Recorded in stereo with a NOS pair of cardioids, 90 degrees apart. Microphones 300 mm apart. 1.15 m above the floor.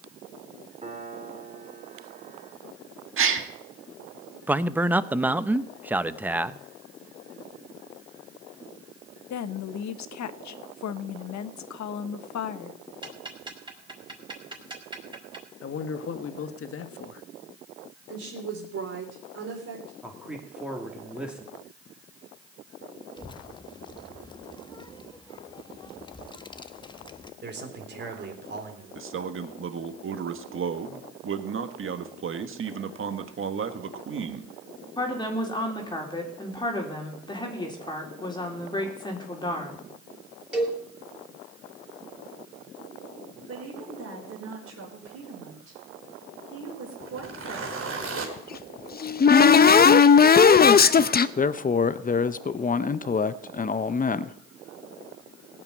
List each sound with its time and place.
0.8 s a piano: 20° right, 3.5 m
3.2 s a gasp: 45° right, 1.7 m
4.5 s a man speaking: 5° right, 0.8 m
9.3 s a woman speaking: 65° left, 1.1 m
13.0 s ticking: 15° right, 5.5 m
15.6 s a man speaking: 50° left, 1.6 m
18.1 s a woman speaking: 55° right, 3.5 m
20.0 s a man speaking: 5° right, 2.5 m
23.2 s a child speaking: 15° left, 1.5 m
27.4 s a man speaking: 35° right, 3.5 m
28.9 s a man speaking: 45° right, 1.6 m
35.0 s a woman speaking: 15° left, 3.5 m
40.5 s a cowbell: 5° right, 6 m
43.5 s a woman speaking: 50° right, 5 m
47.0 s a zipper: 45° right, 5 m
48.4 s a cupboard door: 35° left, 0.7 m
51.4 s a man speaking: 25° left, 0.7 m